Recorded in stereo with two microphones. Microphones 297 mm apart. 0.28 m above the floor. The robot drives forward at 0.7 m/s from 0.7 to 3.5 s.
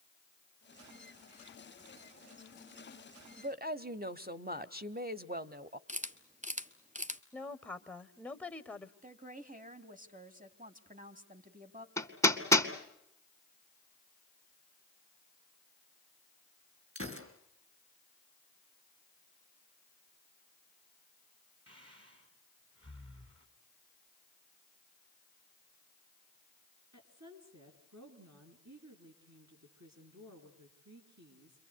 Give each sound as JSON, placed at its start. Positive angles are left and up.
{"t": 3.4, "sound": "a woman speaking", "side_deg": -35, "distance_m": 1.0}
{"t": 5.9, "sound": "a camera shutter", "side_deg": -25, "distance_m": 1.0}
{"t": 7.3, "sound": "a woman speaking", "side_deg": 5, "distance_m": 1.2}
{"t": 9.0, "sound": "a woman speaking", "side_deg": -30, "distance_m": 2.5}
{"t": 12.0, "sound": "hammering", "side_deg": 10, "distance_m": 2.0}
{"t": 16.9, "sound": "a gunshot", "side_deg": -50, "distance_m": 4.0}
{"t": 21.7, "sound": "breathing", "side_deg": -55, "distance_m": 2.5}
{"t": 26.9, "sound": "a woman speaking", "side_deg": -70, "distance_m": 5.0}